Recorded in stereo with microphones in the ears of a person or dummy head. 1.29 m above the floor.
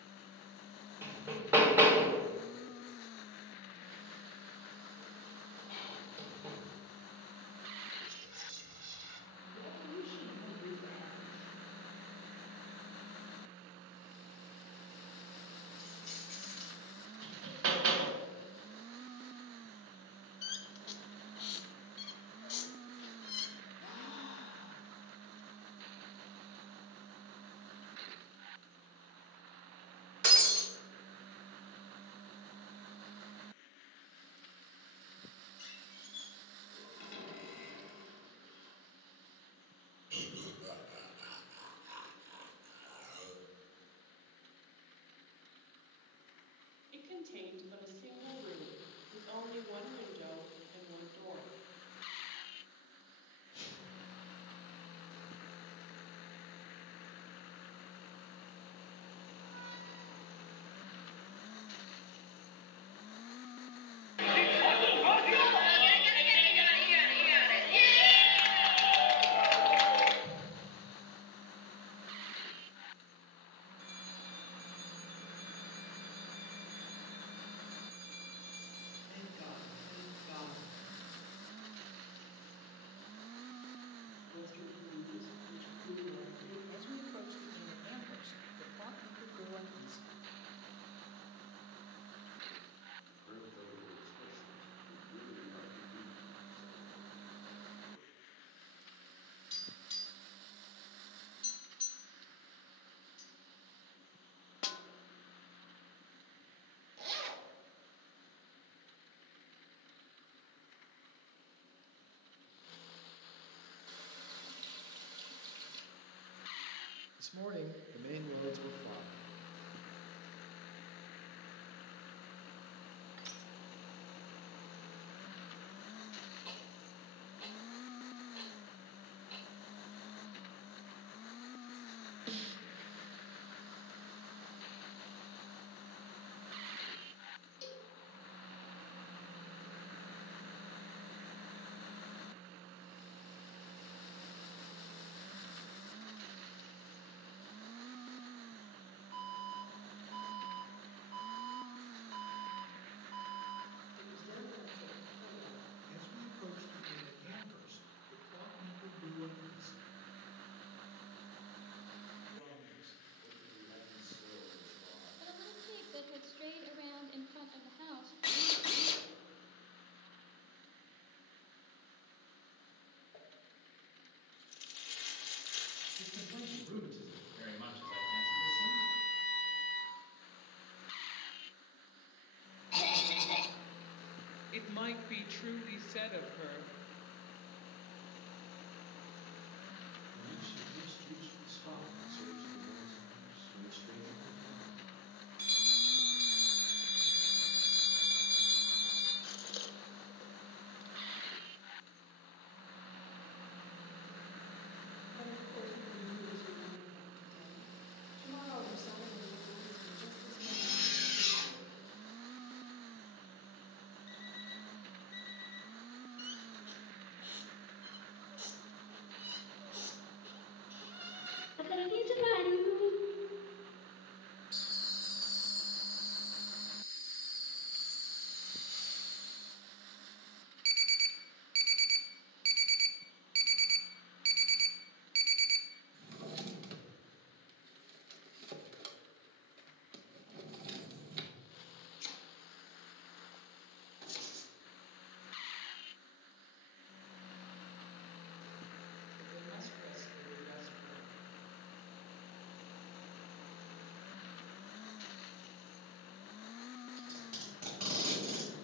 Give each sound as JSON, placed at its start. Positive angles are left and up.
{"t": 1.0, "sound": "hammering", "side_deg": -10, "distance_m": 0.7}
{"t": 5.7, "sound": "whispering", "side_deg": 40, "distance_m": 1.4}
{"t": 8.0, "sound": "whispering", "side_deg": -40, "distance_m": 1.8}
{"t": 9.5, "sound": "a woman speaking", "side_deg": 40, "distance_m": 1.5}
{"t": 15.8, "sound": "keys jangling", "side_deg": 0, "distance_m": 2.5}
{"t": 17.2, "sound": "hammering", "side_deg": -65, "distance_m": 0.7}
{"t": 20.4, "sound": "a squeak", "side_deg": 60, "distance_m": 0.8}
{"t": 23.8, "sound": "a gasp", "side_deg": 65, "distance_m": 0.5}
{"t": 30.2, "sound": "breaking glass", "side_deg": -60, "distance_m": 1.2}
{"t": 35.6, "sound": "a squeak", "side_deg": 65, "distance_m": 3.0}
{"t": 40.1, "sound": "laughter", "side_deg": -40, "distance_m": 1.6}
{"t": 46.9, "sound": "a woman speaking", "side_deg": -50, "distance_m": 2.5}
{"t": 53.5, "sound": "a whoosh", "side_deg": 25, "distance_m": 2.0}
{"t": 59.4, "sound": "a squeak", "side_deg": -75, "distance_m": 2.5}
{"t": 64.2, "sound": "a shout", "side_deg": 45, "distance_m": 1.0}
{"t": 70.2, "sound": "an explosion", "side_deg": -40, "distance_m": 1.9}
{"t": 73.8, "sound": "a bell", "side_deg": -50, "distance_m": 1.1}
{"t": 79.1, "sound": "a man speaking", "side_deg": 75, "distance_m": 2.5}
{"t": 84.3, "sound": "a woman speaking", "side_deg": 45, "distance_m": 1.8}
{"t": 86.7, "sound": "a man speaking", "side_deg": -20, "distance_m": 0.6}
{"t": 93.1, "sound": "a man speaking", "side_deg": 20, "distance_m": 1.8}
{"t": 99.5, "sound": "tapping", "side_deg": -30, "distance_m": 3.0}
{"t": 104.6, "sound": "a snare drum", "side_deg": 70, "distance_m": 0.5}
{"t": 107.0, "sound": "a zipper", "side_deg": -50, "distance_m": 0.8}
{"t": 113.9, "sound": "a running tap", "side_deg": -20, "distance_m": 0.7}
{"t": 117.2, "sound": "a man speaking", "side_deg": -75, "distance_m": 0.6}
{"t": 123.2, "sound": "crushing", "side_deg": -10, "distance_m": 1.0}
{"t": 126.5, "sound": "ticking", "side_deg": -10, "distance_m": 1.0}
{"t": 132.3, "sound": "a snare drum", "side_deg": -30, "distance_m": 0.6}
{"t": 137.6, "sound": "a cowbell", "side_deg": 40, "distance_m": 1.1}
{"t": 149.1, "sound": "an alarm", "side_deg": -70, "distance_m": 1.4}
{"t": 154.0, "sound": "a woman speaking", "side_deg": 40, "distance_m": 2.5}
{"t": 155.9, "sound": "a man speaking", "side_deg": -55, "distance_m": 1.7}
{"t": 162.3, "sound": "a man speaking", "side_deg": 40, "distance_m": 3.0}
{"t": 165.2, "sound": "a woman speaking", "side_deg": -25, "distance_m": 0.8}
{"t": 168.2, "sound": "a drill", "side_deg": 25, "distance_m": 0.6}
{"t": 173.1, "sound": "crumpling", "side_deg": 65, "distance_m": 1.0}
{"t": 176.0, "sound": "a man speaking", "side_deg": -60, "distance_m": 3.0}
{"t": 177.8, "sound": "a trumpet", "side_deg": -5, "distance_m": 2.5}
{"t": 182.7, "sound": "a cough", "side_deg": 35, "distance_m": 0.7}
{"t": 184.5, "sound": "a woman speaking", "side_deg": 50, "distance_m": 0.6}
{"t": 190.2, "sound": "a man speaking", "side_deg": -70, "distance_m": 1.1}
{"t": 195.4, "sound": "a bell", "side_deg": -15, "distance_m": 1.3}
{"t": 199.2, "sound": "a gasp", "side_deg": 50, "distance_m": 0.6}
{"t": 205.1, "sound": "a woman speaking", "side_deg": 30, "distance_m": 2.0}
{"t": 210.4, "sound": "a zipper", "side_deg": 45, "distance_m": 1.4}
{"t": 214.1, "sound": "an alarm clock", "side_deg": 75, "distance_m": 1.3}
{"t": 216.2, "sound": "a squeak", "side_deg": -10, "distance_m": 0.6}
{"t": 221.6, "sound": "singing", "side_deg": 35, "distance_m": 0.5}
{"t": 224.5, "sound": "laughter", "side_deg": -45, "distance_m": 1.0}
{"t": 230.7, "sound": "an alarm", "side_deg": -80, "distance_m": 0.7}
{"t": 235.9, "sound": "a drawer", "side_deg": -50, "distance_m": 0.7}
{"t": 242.0, "sound": "chopping", "side_deg": 50, "distance_m": 0.9}
{"t": 244.0, "sound": "writing", "side_deg": -70, "distance_m": 3.0}
{"t": 249.2, "sound": "a woman speaking", "side_deg": -45, "distance_m": 1.5}
{"t": 257.0, "sound": "tape being pulled", "side_deg": -45, "distance_m": 2.0}